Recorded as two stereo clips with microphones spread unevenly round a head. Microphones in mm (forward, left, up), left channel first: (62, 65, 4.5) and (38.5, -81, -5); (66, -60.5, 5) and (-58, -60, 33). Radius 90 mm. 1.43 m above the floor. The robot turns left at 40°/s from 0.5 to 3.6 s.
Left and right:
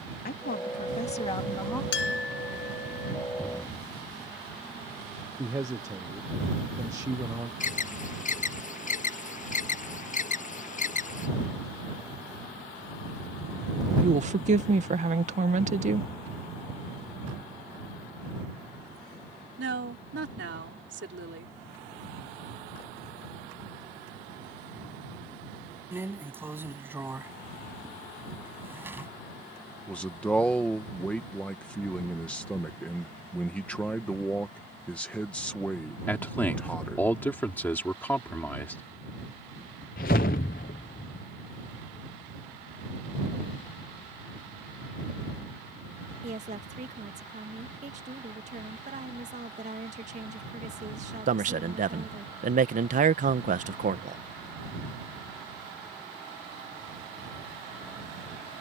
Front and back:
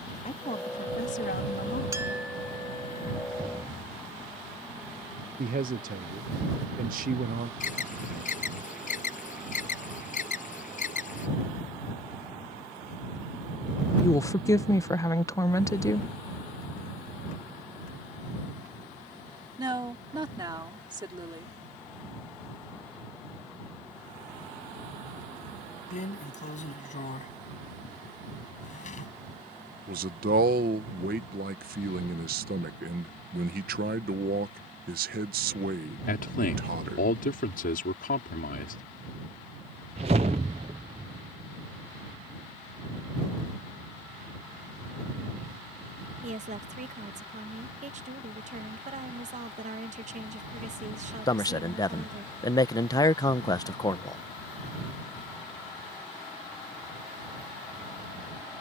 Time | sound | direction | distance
0.2 | a woman speaking | 60° left | ?
1.9 | a clink | 105° left | ?
3.2 | a whoosh | 175° left | ?
5.4 | a man speaking | 170° right | ?
7.6 | an alarm | 45° left | ?
14.0 | a woman speaking | 60° right | ?
19.6 | a woman speaking | 125° right | ?
25.9 | a drawer | 25° right | ?
29.9 | a man speaking | 165° left | ?
36.1 | a man speaking | 5° left | ?
40.0 | a whoosh | 125° left | ?
46.2 | a woman speaking | 155° right | ?
51.3 | a man speaking | 65° right | ?